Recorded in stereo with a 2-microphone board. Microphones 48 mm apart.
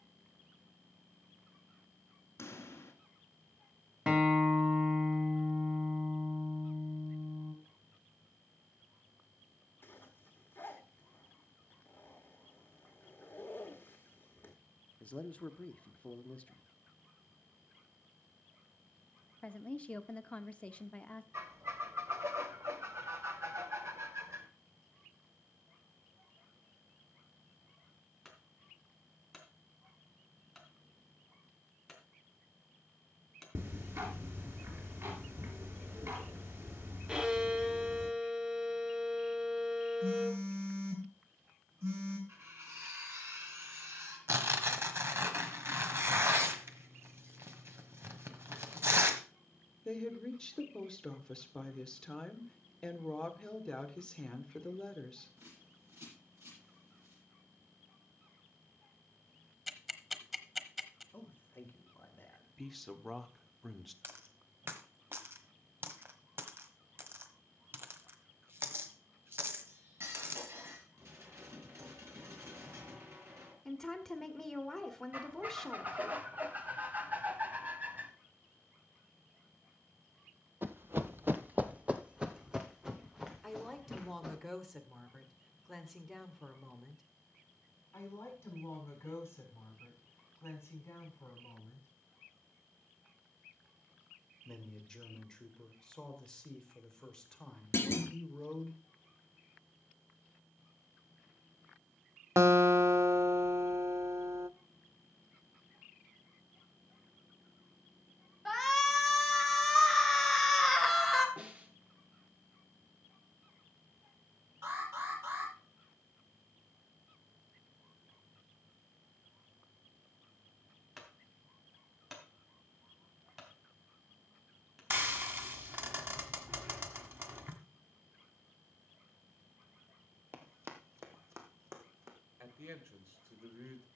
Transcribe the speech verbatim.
His letters were brief and full of mystery. Presently, she opened the conversation by asking, They had reached the post office by this time, and Rob held out his hand for the letters. Oh, thank you, my man. Piece of rock brings... In time to make me your wife when the divorce showed up. I liked him long ago, said Margaret, glancing down for a moment. I liked him long ago, said Margaret, glancing down for a moment. Many a German trooper saw the sea for the first time when he rode. At the entrance to the Rue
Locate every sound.
2.4 s a pop: 75° left (ahead or behind), 1.6 m
4.1 s a guitar: 20° right (ahead or behind), 2 m
9.8 s a zipper: 50° left (ahead or behind), 1.8 m
15.0 s a man speaking: 30° left (ahead or behind), 0.7 m
19.4 s a woman speaking: 25° left (ahead or behind), 0.7 m
21.3 s a squeak: 75° right (ahead or behind), 1.3 m
28.2 s a clunk: 5° left (ahead or behind), 3.5 m
33.5 s ticking: 75° right (ahead or behind), 3.5 m
37.1 s a violin: 20° right (ahead or behind), 1.1 m
40.0 s a phone buzzing: 60° right (ahead or behind), 4 m
42.3 s cutlery clinking: 70° right (ahead or behind), 3 m
44.3 s tearing paper: 65° right (ahead or behind), 1.4 m
49.9 s a woman speaking: 15° left (ahead or behind), 1.7 m
55.4 s a bird: 80° right, 7 m
59.7 s ticking: 5° right (ahead or behind), 1.1 m
61.1 s a man speaking: 50° left (ahead or behind), 2.5 m
62.6 s a man speaking: centre (ahead or behind), 1.2 m
64.0 s a dropped coin: 60° right (ahead or behind), 1.4 m
69.7 s cutlery clinking: 65° right (ahead or behind), 7 m
71.0 s dishes clattering: 75° right (ahead or behind), 4 m
73.7 s a woman speaking: 10° left (ahead or behind), 1.4 m
75.1 s a squeak: 40° right (ahead or behind), 1.2 m
80.6 s running footsteps: 45° right (ahead or behind), 0.9 m; by 84.4 s 5° right (ahead or behind), 3 m
83.4 s a woman speaking: 5° right (ahead or behind), 2.0 m
87.9 s a woman speaking: 60° left (ahead or behind), 5.5 m
94.5 s a man speaking: 10° left (ahead or behind), 2.5 m
97.7 s a clunk: 65° left (ahead or behind), 1.2 m
102.4 s a guitar: 75° right (ahead or behind), 0.6 m
108.5 s a shout: 5° right (ahead or behind), 3 m
111.4 s a snare drum: 30° right (ahead or behind), 1.5 m
114.6 s an alarm: 85° right, 8 m
121.0 s a clunk: 5° right (ahead or behind), 3.5 m
124.9 s frying: 55° right (ahead or behind), 1.7 m
130.3 s running footsteps: 55° right (ahead or behind), 1.3 m; by 132.2 s 80° right, 2.5 m
132.4 s a man speaking: 65° right (ahead or behind), 2 m